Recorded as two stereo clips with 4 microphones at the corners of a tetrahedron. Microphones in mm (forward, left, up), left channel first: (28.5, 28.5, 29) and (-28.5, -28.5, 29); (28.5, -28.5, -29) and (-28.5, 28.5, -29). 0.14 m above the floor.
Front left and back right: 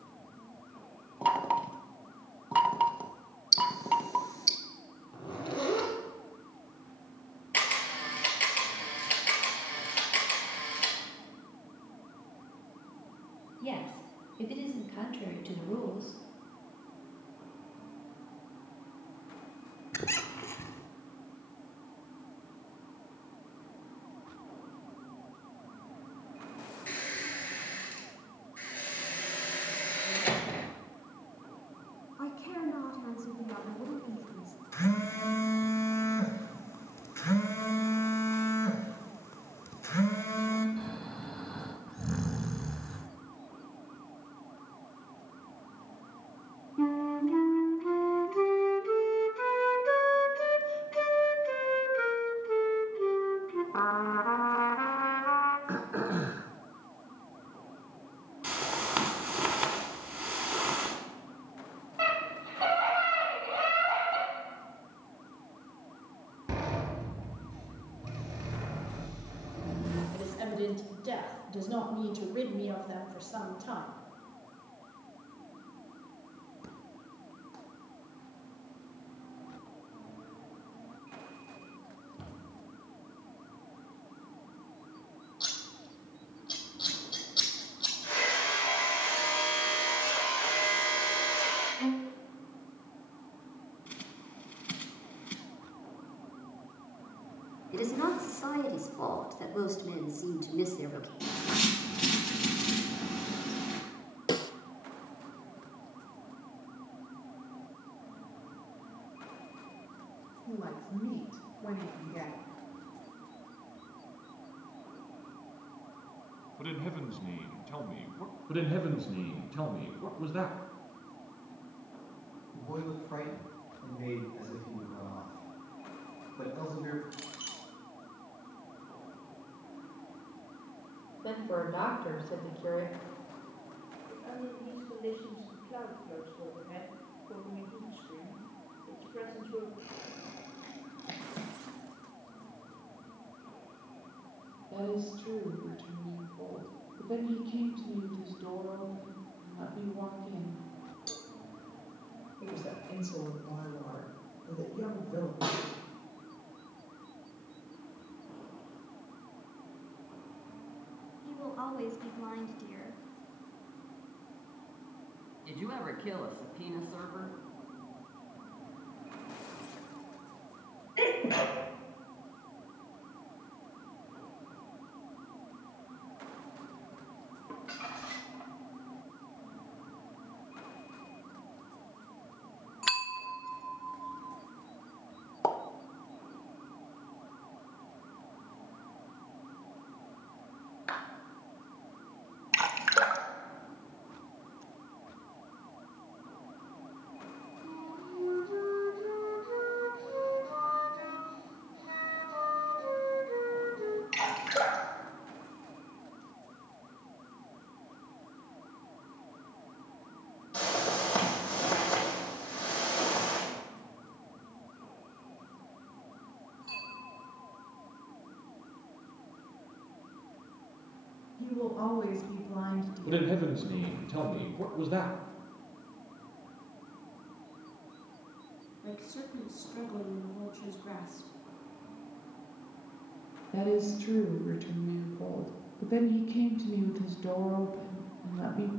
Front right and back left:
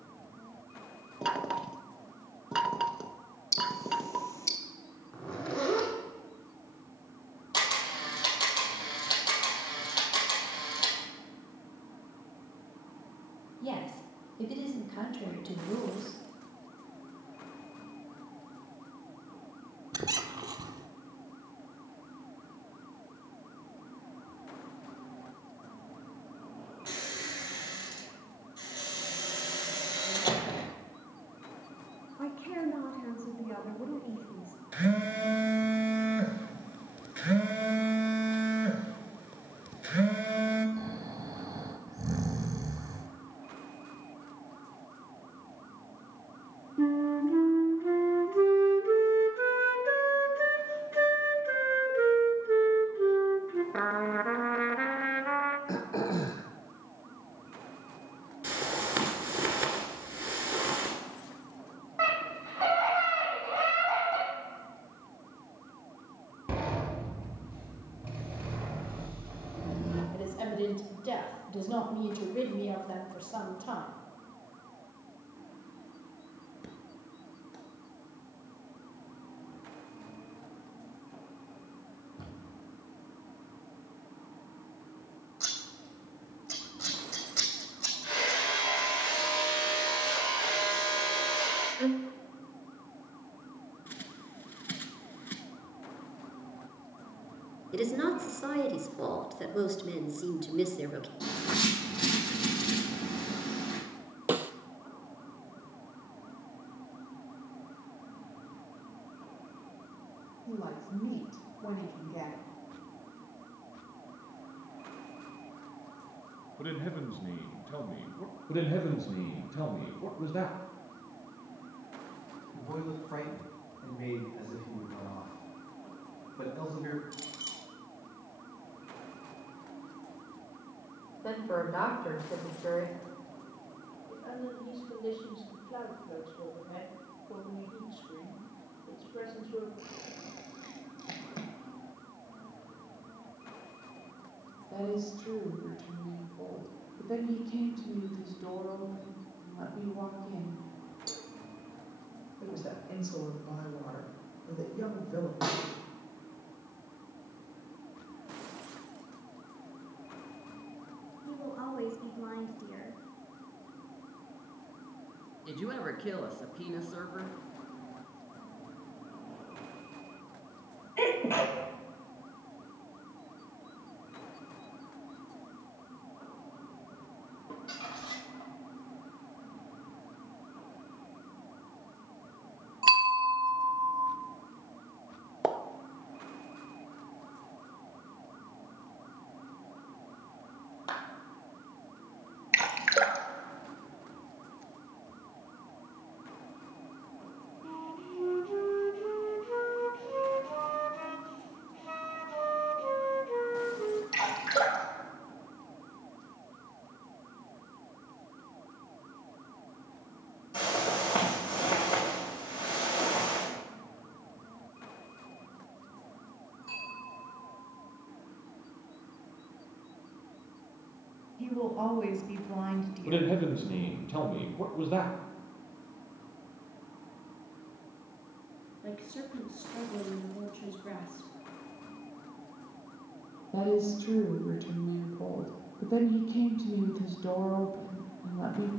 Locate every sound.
1.2 s knocking: 160° right, 0.7 m
3.5 s ticking: 5° left, 0.7 m
5.1 s a zipper: 25° left, 4.5 m
7.5 s a camera shutter: 25° right, 2.5 m
13.6 s a woman speaking: 20° right, 3.5 m
19.9 s a squeak: 100° left, 0.7 m
26.9 s a squeak: 25° right, 1.9 m
32.2 s a woman speaking: 10° left, 2 m
34.7 s a phone buzzing: 75° left, 1.4 m
40.8 s snoring: 130° left, 1.3 m
46.8 s a flute: 125° left, 1.0 m
53.7 s a trumpet: 25° left, 0.7 m
55.7 s throat clearing: 75° right, 0.9 m
58.4 s a whoosh: 175° left, 2.0 m
62.0 s a scream: 170° right, 4 m
66.5 s a sliding door: 165° right, 2.5 m
70.1 s a woman speaking: 110° right, 3 m
76.6 s an explosion: 140° right, 1.8 m
82.2 s a cupboard door: 50° right, 3.5 m
85.4 s scissors: 15° left, 5 m
88.0 s hammering: 25° right, 5 m
91.8 s a violin: 115° left, 0.6 m
93.9 s a bird: 10° right, 1.1 m
97.7 s a woman speaking: 45° left, 1.7 m
101.2 s a bird: 35° right, 5 m
104.3 s a snare drum: 65° left, 0.6 m
110.5 s a woman speaking: 10° right, 3 m
116.6 s a man speaking: 25° right, 1.2 m
118.5 s a man speaking: 55° right, 1.7 m
122.5 s a man speaking: 15° right, 6 m
127.1 s a clink: 160° left, 1.5 m
131.2 s a woman speaking: 15° left, 4 m
134.1 s a woman speaking: 65° right, 4 m
139.8 s a squeak: 20° right, 1.7 m
144.7 s a woman speaking: 135° right, 4.5 m
151.1 s a cowbell: 125° left, 1.2 m
152.4 s a woman speaking: 10° right, 5.5 m
155.4 s a snare drum: 135° right, 4 m
161.2 s a woman speaking: 35° right, 1.8 m
165.4 s a woman speaking: 125° right, 1.1 m
171.0 s a sneeze: 10° left, 2.5 m
177.5 s crumpling: 60° right, 3.5 m
182.8 s a bell: 135° left, 0.8 m
185.4 s a pop: 55° left, 0.5 m
190.9 s a clap: 30° right, 2 m
192.5 s dripping: 175° right, 0.9 m
197.6 s a flute: 125° right, 1.4 m
204.1 s dripping: 40° right, 5.5 m
210.5 s a whoosh: 30° right, 6 m
216.6 s a bell: 95° right, 4.5 m
221.4 s a woman speaking: 50° left, 1.8 m
223.1 s a man speaking: 115° right, 2.5 m
228.8 s a woman speaking: 15° left, 1.9 m
233.5 s a woman speaking: 10° right, 3 m